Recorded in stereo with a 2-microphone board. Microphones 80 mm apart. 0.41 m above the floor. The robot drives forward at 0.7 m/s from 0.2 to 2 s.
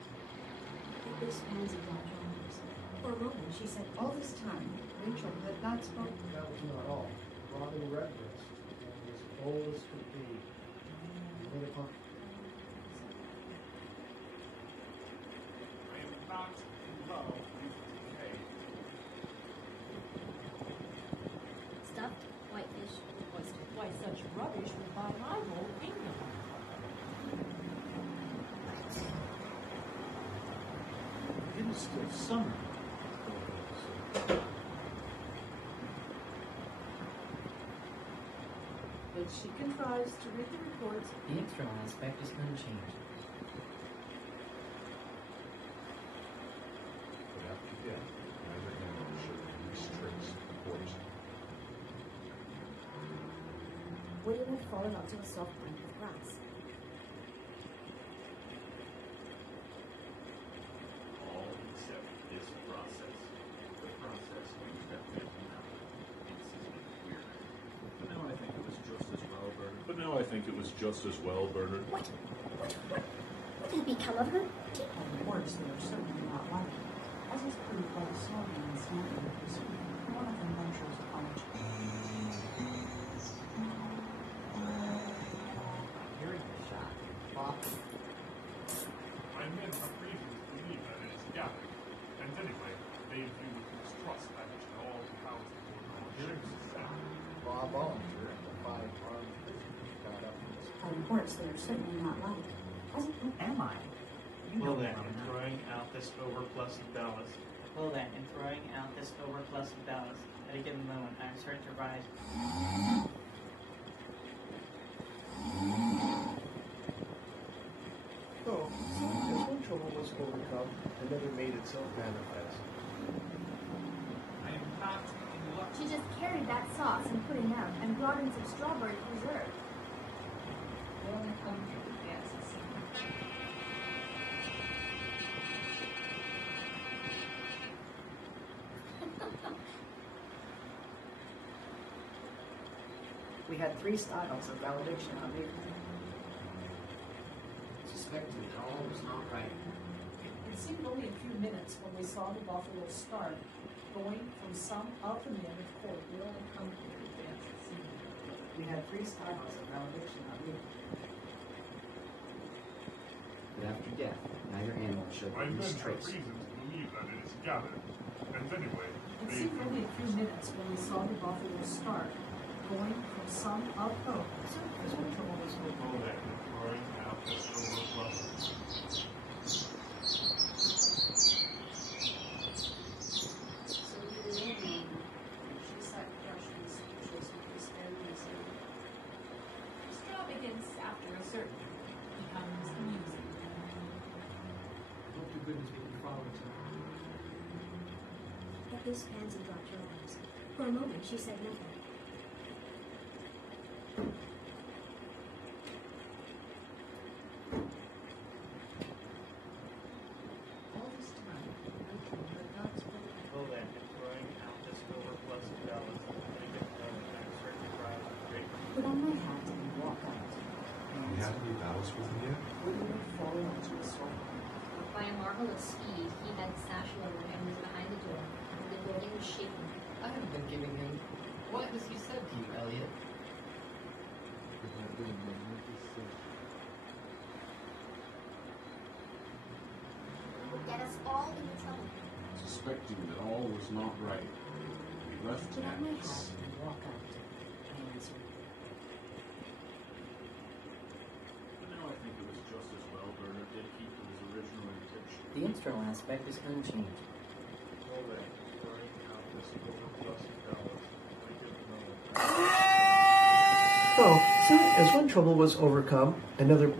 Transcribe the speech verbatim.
This Pansy got John. For a moment, she said, all this time, Rachel had not spoken. That was not all. Robin Redbreast was as bold as could be. What if I... I am not in love with Kay. Stuffed whitefish with oysters. Why, such rubbish would buy my whole kingdom. It is still summer. But she contrives to read the reports. The external aspect is unchanged. But after death, neither animal should release trace of poison. William had fallen onto a soft bank of grass. All except this process. The process means that there's nothing. It's weird. But now I think it was just as well, Bernard. But now I think it was just as well, Bernard. What? What? What? What did become of her? Of the words, they are certainly not like it. As is proved by the song and snapping of his feet, one of them ventures upon it. Hearing the shot, Bob. My men are crazy to believe that it is gathered. And anyway, they view with mistrust that which in all the houses or ships is sound. Bob Bollinger and the five armed prisoners got up from his By reports, they are certainly not like. As it Who am I? You well then, in throwing out this overplus of ballast. Well then, in throwing out this overplus of ballast, at a given moment, I am certain to rise. So, as one trouble was overcome, another made itself manifest. I am not in luck. She just carried that sauce and put it out and brought in some strawberry preserve. Well, come to the fancy scene. We had three styles of valediction on me. Suspected all was not right. It seemed only a few minutes when we saw the buffalo start, going from some of the men of court will and come to the fancy scene. We had three styles of valediction on me. But after death, neither animal showed the least trace. I have reason to believe that it is gathered. And anyway, it seemed only a few minutes when we saw the buffalo start, going from some of them. So, there's one trouble was with all that, throwing out this overplus. So we remained on, she sat crushed and speechless with despair and said, the straw begins after a certain becomes amusing. I hope the goodness will be followed to. At this, Pansy dropped her eyes. For a moment, she said nothing. All this time, Rachel had not spoken. Well then, in throwing out this overplus of ballast, I get going and I'm certain to rise with great. Put on my hat and walk out. Do you have any ballast with me yet? William had fallen onto a sofa. By a marvelous speed, he had sashed over and was behind the door. The building was shaking. I haven't been giving him. What has he said to you, Elliot? It will get us all into trouble. Suspecting that all was not right, we left Put on my hat and walk out. I answered. But now I think it was just as well Bernard did keep to his original intention. The internal aspect is unchanged. Well then, throwing out this overplus of ballast, I didn't know. So, soon as one trouble was overcome, another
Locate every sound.
1.1 s a woman speaking: 10° left (ahead or behind), 0.8 m; by 3.9 s 5° left (ahead or behind), 1.3 m
4.0 s a woman speaking: 5° left (ahead or behind), 2 m
6.2 s a man speaking: centre (ahead or behind), 1.5 m
10.8 s a woman speaking: 20° right (ahead or behind), 1.9 m
15.9 s a man speaking: 35° left (ahead or behind), 2 m
21.8 s a woman speaking: 5° left (ahead or behind), 0.7 m
23.7 s a woman speaking: 20° right (ahead or behind), 0.9 m
28.7 s a sneeze: 30° right (ahead or behind), 1.0 m
31.4 s a man speaking: centre (ahead or behind), 1.1 m
34.1 s a door slam: 25° left (ahead or behind), 4 m
39.1 s a woman speaking: 20° left (ahead or behind), 0.9 m
41.3 s a man speaking: 5° left (ahead or behind), 1.3 m
47.4 s a man speaking: 15° left (ahead or behind), 1.6 m
54.2 s a woman speaking: 30° right (ahead or behind), 0.9 m
61.2 s a man speaking: 25° left (ahead or behind), 3 m
68.0 s a man speaking: 35° left (ahead or behind), 3 m
69.9 s a man speaking: 25° left (ahead or behind), 0.8 m
71.9 s a woman speaking: 10° right (ahead or behind), 0.8 m
75.0 s a woman speaking: 25° left (ahead or behind), 1.8 m
81.5 s a guitar: 60° left (ahead or behind), 1.2 m
85.9 s a man speaking: 30° right (ahead or behind), 1.0 m
87.6 s a dropped coin: 40° left (ahead or behind), 1.5 m
89.3 s a man speaking: 15° left (ahead or behind), 1.9 m
95.9 s a man speaking: 40° right (ahead or behind), 1.3 m
100.8 s a woman speaking: 30° right (ahead or behind), 1.4 m
103.2 s a man speaking: 20° right (ahead or behind), 1.9 m
104.6 s a man speaking: 5° left (ahead or behind), 1.4 m
107.8 s a man speaking: 10° right (ahead or behind), 1.2 m
112.2 s snoring: 10° left (ahead or behind), 4 m
118.5 s a man speaking: 15° left (ahead or behind), 1.0 m
124.4 s a man speaking: centre (ahead or behind), 2.5 m
125.7 s a woman speaking: centre (ahead or behind), 1.7 m
131.0 s a woman speaking: 5° right (ahead or behind), 2 m
132.9 s a trumpet: 30° left (ahead or behind), 0.6 m
138.8 s a giggle: 5° left (ahead or behind), 2.0 m
143.5 s a man speaking: 15° left (ahead or behind), 0.9 m
147.9 s a man speaking: 20° left (ahead or behind), 3.5 m
150.4 s a woman speaking: centre (ahead or behind), 2.5 m
156.1 s a woman speaking: 35° left (ahead or behind), 3.5 m
158.6 s a man speaking: 20° left (ahead or behind), 3.5 m
163.6 s a man speaking: 30° left (ahead or behind), 4 m
165.3 s a man speaking: 20° right (ahead or behind), 1.6 m
169.2 s a woman speaking: 10° left (ahead or behind), 3 m
174.1 s a man speaking: 20° left (ahead or behind), 2.0 m
175.8 s a man speaking: 10° right (ahead or behind), 2 m
177.3 s a bird: 5° right (ahead or behind), 1.6 m
183.8 s a woman speaking: 10° right (ahead or behind), 2.5 m
189.8 s a woman speaking: 15° left (ahead or behind), 3 m
195.0 s a man speaking: 30° left (ahead or behind), 4 m
198.7 s a woman speaking: 5° left (ahead or behind), 3.5 m
204.0 s a cupboard door: 40° right (ahead or behind), 1.3 m
210.7 s a woman speaking: 5° right (ahead or behind), 2.5 m
213.3 s a man speaking: 25° right (ahead or behind), 0.8 m
218.8 s a woman speaking: 35° right (ahead or behind), 1.0 m
221.0 s a man speaking: centre (ahead or behind), 1.7 m
222.6 s a woman speaking: 30° left (ahead or behind), 1.6 m
224.9 s a woman speaking: 5° left (ahead or behind), 2.5 m
230.0 s a man speaking: centre (ahead or behind), 3 m
234.6 s a man speaking: 15° left (ahead or behind), 3 m
240.4 s a woman speaking: 40° left (ahead or behind), 1.7 m
242.4 s a man speaking: 40° left (ahead or behind), 3 m
245.6 s a woman speaking: 5° left (ahead or behind), 1.5 m
251.6 s a man speaking: 35° left (ahead or behind), 3 m
255.3 s a man speaking: 35° right (ahead or behind), 1.1 m
257.9 s a man speaking: 55° right (ahead or behind), 1.4 m
262.1 s a blender: 25° left (ahead or behind), 0.6 m
264.0 s a man speaking: 20° right (ahead or behind), 0.8 m